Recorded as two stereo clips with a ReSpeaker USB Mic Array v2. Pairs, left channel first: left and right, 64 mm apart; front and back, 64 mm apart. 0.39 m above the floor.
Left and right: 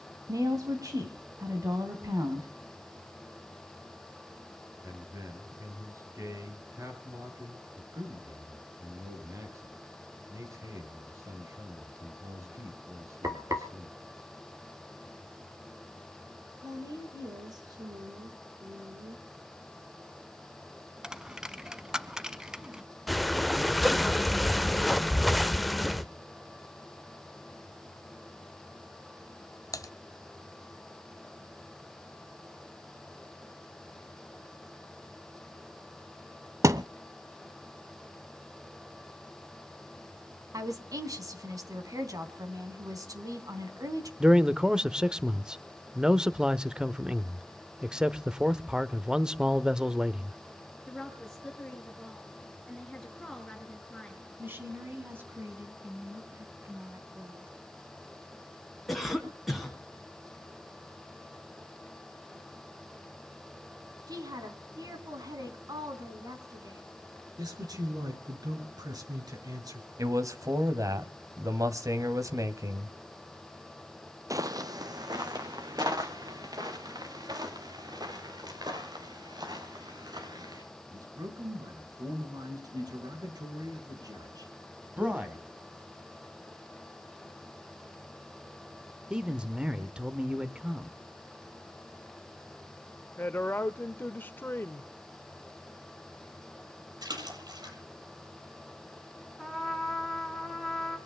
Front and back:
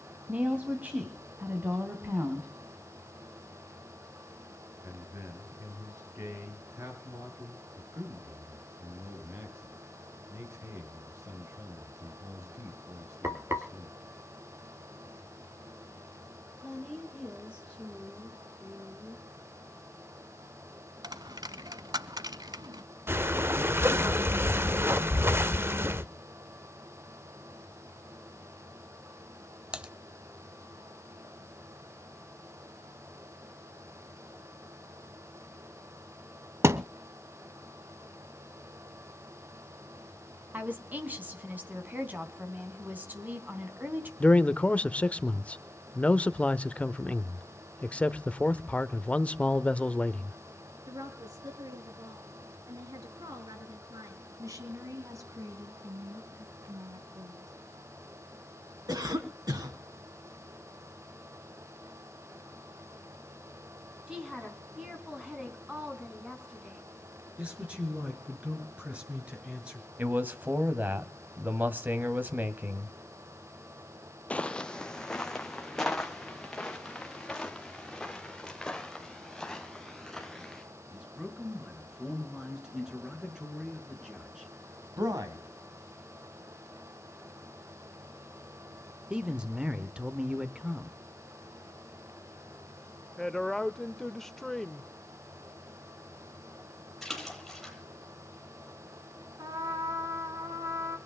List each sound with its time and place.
0.3 s a woman speaking: 110° right, 2.5 m; by 2.5 s 125° right, 3.5 m
4.8 s a man speaking: 130° right, 6.5 m
7.8 s a man speaking: 130° right, 7.5 m
13.2 s frying: 130° right, 3 m
16.6 s a woman speaking: 100° right, 9 m
21.0 s a dropped coin: 170° right, 0.8 m
23.1 s breathing: straight behind, 0.7 m
29.7 s typing on a keyboard: 110° left, 0.8 m
36.6 s a thud: 130° right, 0.8 m
40.5 s a woman speaking: 115° right, 3 m
44.2 s a man speaking: 30° right, 0.8 m
50.9 s a woman speaking: 170° left, 6 m
54.4 s a woman speaking: 145° right, 3.5 m
58.9 s a cough: straight behind, 4.5 m
64.1 s a woman speaking: 100° right, 4.5 m
67.4 s a man speaking: 105° right, 5 m
70.0 s a man speaking: 120° right, 1.9 m
74.3 s footsteps: 65° right, 0.7 m; by 80.6 s 85° right, 10 m
80.9 s a man speaking: 95° right, 6 m
85.0 s a man speaking: 160° right, 3.5 m
89.1 s a man speaking: 135° right, 1.1 m
93.2 s a woman speaking: 80° left, 0.9 m
97.0 s a splash: 85° right, 8 m
99.4 s a trumpet: straight behind, 3.5 m